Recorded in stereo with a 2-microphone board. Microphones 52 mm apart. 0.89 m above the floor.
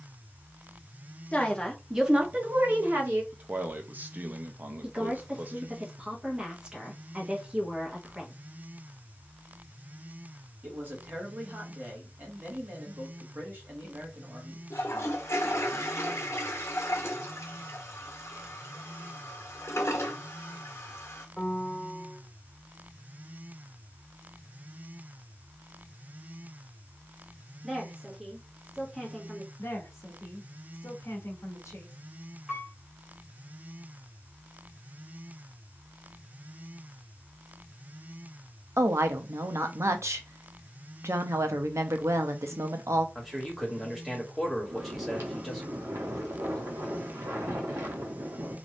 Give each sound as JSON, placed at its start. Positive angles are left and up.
{"t": 1.3, "sound": "a woman speaking", "side_deg": 25, "distance_m": 0.8}
{"t": 3.3, "sound": "a man speaking", "side_deg": -35, "distance_m": 0.6}
{"t": 4.8, "sound": "a woman speaking", "side_deg": -15, "distance_m": 1.0}
{"t": 10.6, "sound": "a woman speaking", "side_deg": -35, "distance_m": 1.4}
{"t": 14.7, "sound": "a toilet flushing", "side_deg": 65, "distance_m": 0.9}
{"t": 21.4, "sound": "a piano", "side_deg": 15, "distance_m": 0.8}
{"t": 27.6, "sound": "a woman speaking", "side_deg": -5, "distance_m": 1.5}
{"t": 29.6, "sound": "a woman speaking", "side_deg": 70, "distance_m": 1.1}
{"t": 32.5, "sound": "a piano", "side_deg": -5, "distance_m": 1.6}
{"t": 38.8, "sound": "a woman speaking", "side_deg": -70, "distance_m": 0.7}
{"t": 43.1, "sound": "a man speaking", "side_deg": -5, "distance_m": 1.6}
{"t": 44.6, "sound": "snoring", "side_deg": -70, "distance_m": 1.3}